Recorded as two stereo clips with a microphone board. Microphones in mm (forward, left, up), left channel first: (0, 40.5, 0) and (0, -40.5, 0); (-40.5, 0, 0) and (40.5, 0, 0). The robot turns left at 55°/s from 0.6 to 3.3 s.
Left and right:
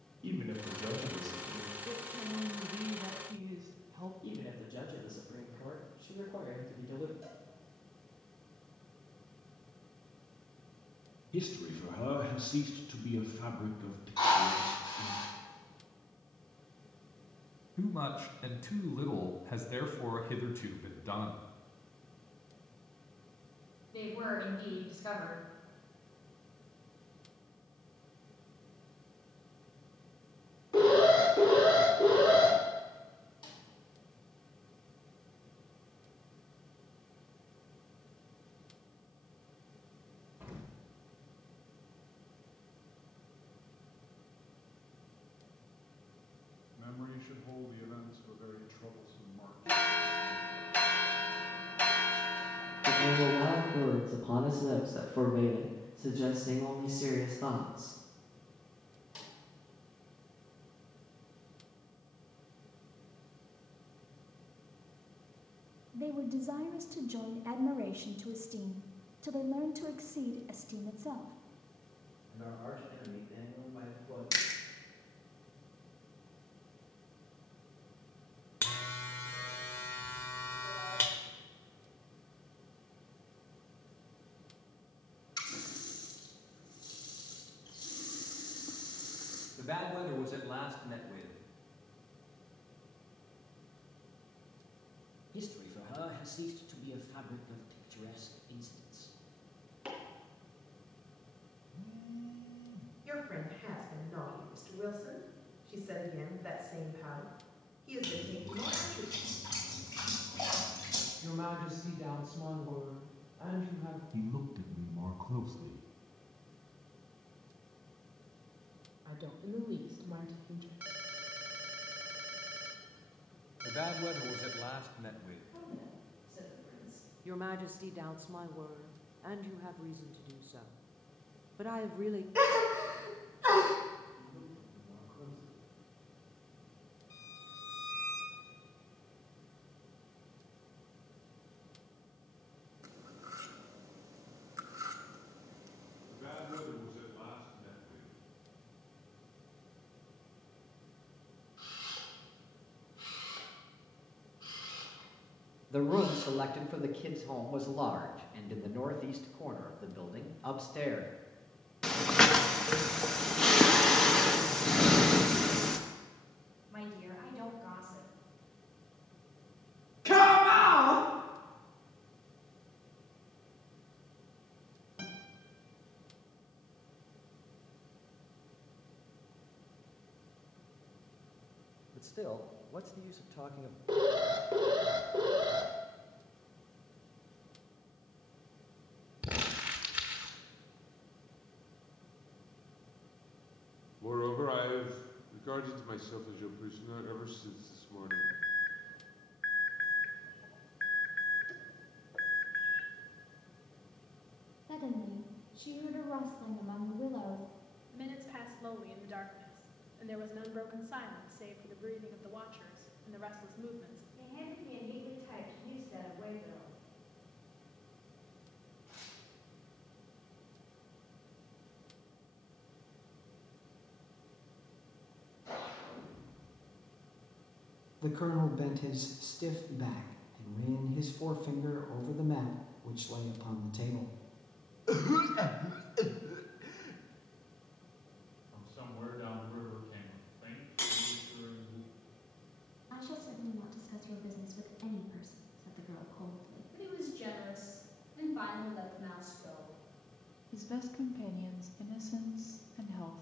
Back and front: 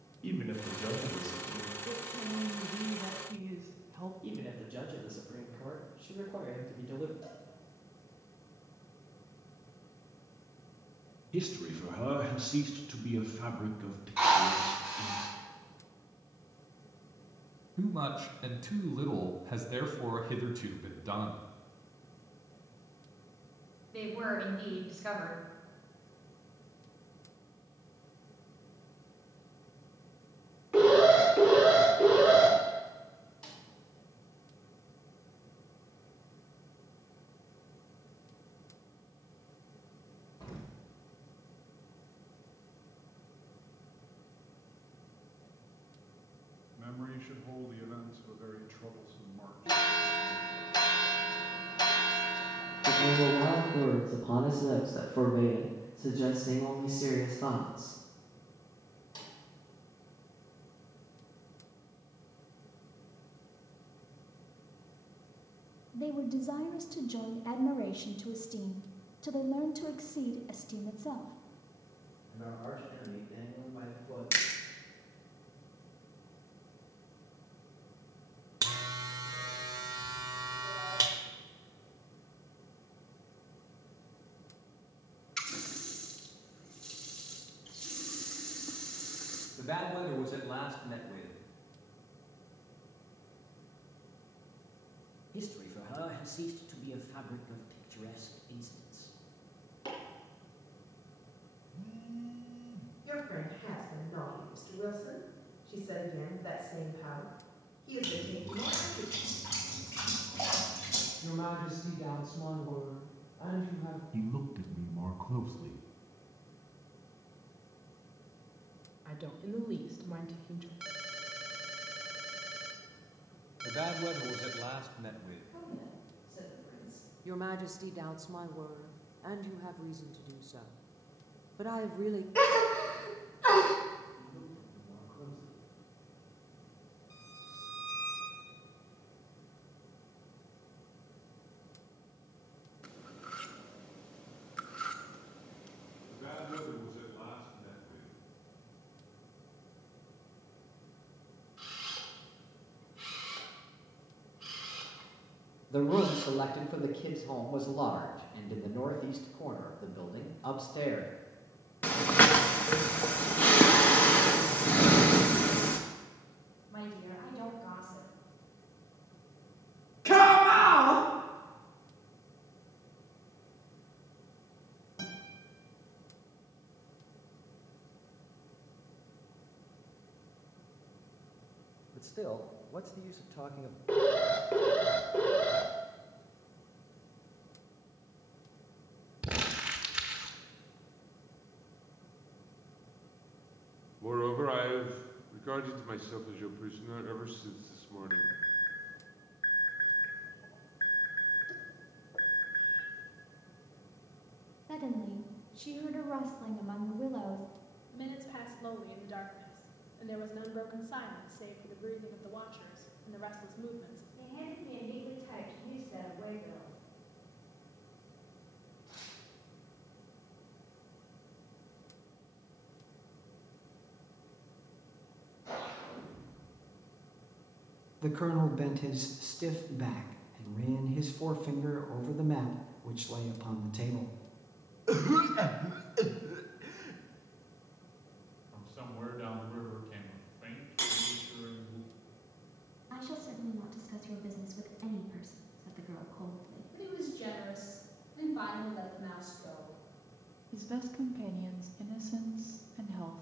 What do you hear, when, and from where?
0.2 s a man speaking: 100° right, 1.7 m; by 1.8 s 165° right, 1.7 m
1.9 s a woman speaking: 25° left, 1.0 m; by 4.1 s 55° right, 1.0 m
4.2 s a man speaking: 70° left, 3.5 m
7.2 s a cowbell: 175° left, 2.5 m
11.3 s a man speaking: 75° left, 0.9 m
14.2 s a drill: 75° left, 4 m
17.8 s a man speaking: 30° left, 0.9 m
23.9 s a woman speaking: 95° left, 3.5 m
30.7 s an alarm: 75° left, 3 m
33.4 s a snare drum: 100° left, 1.9 m
40.4 s an explosion: 160° right, 1.3 m
46.8 s a man speaking: 60° left, 1.3 m
49.7 s a bell: 155° left, 0.7 m
52.9 s a man speaking: 145° left, 1.7 m
59.1 s a snare drum: 175° right, 1.8 m
65.9 s a woman speaking: 150° right, 0.7 m
72.3 s a man speaking: 145° left, 4.5 m
74.3 s chewing: 125° left, 0.9 m
78.6 s a buzzer: 30° left, 0.7 m
85.4 s a running tap: 100° left, 1.1 m
89.6 s a man speaking: 140° left, 2.0 m
95.3 s a man speaking: 125° left, 1.1 m
99.8 s chopping: 170° right, 2.5 m
101.7 s a phone buzzing: 75° left, 2.5 m
103.0 s a woman speaking: straight behind, 3.5 m
108.0 s a splash: 125° left, 2.5 m
111.2 s a woman speaking: 170° right, 1.9 m
114.1 s a man speaking: 65° right, 1.1 m
119.0 s a woman speaking: 75° right, 0.9 m
120.8 s a ringtone: 75° right, 0.8 m
123.6 s a man speaking: 30° left, 0.8 m
125.5 s a woman speaking: 145° left, 4 m
127.2 s a woman speaking: 30° right, 0.5 m
132.3 s a gasp: 135° right, 1.4 m
134.2 s a man speaking: 135° left, 3.5 m
137.1 s a violin: 135° left, 0.9 m
142.8 s cutlery clinking: 110° right, 0.6 m
146.1 s a man speaking: 135° left, 3 m
151.6 s a camera shutter: 90° left, 1.9 m
155.7 s a man speaking: 165° left, 1.2 m
161.8 s breathing: 160° left, 0.7 m
166.7 s a woman speaking: 170° left, 3.5 m
170.1 s a shout: 130° left, 2 m
175.0 s a guitar: 160° right, 1.6 m
181.9 s a man speaking: 135° left, 0.7 m
183.9 s an alarm: 115° right, 0.8 m
189.2 s crumpling: 55° right, 1.0 m
194.0 s a man speaking: 70° left, 0.8 m
198.1 s an alarm: 170° left, 0.5 m
204.7 s a woman speaking: 100° left, 1.0 m
207.9 s a woman speaking: 165° right, 1.1 m
214.2 s a woman speaking: 145° left, 4 m
218.9 s tearing paper: 150° left, 4.5 m
225.4 s a whoosh: 135° left, 3.5 m
228.0 s a man speaking: 75° left, 1.1 m
234.9 s a cough: 50° left, 0.8 m
238.5 s a man speaking: 80° left, 2.5 m
240.8 s cutlery clinking: 135° left, 0.8 m
242.9 s a woman speaking: 60° left, 1.6 m
246.7 s a woman speaking: 145° left, 3 m
250.5 s a woman speaking: 50° left, 0.6 m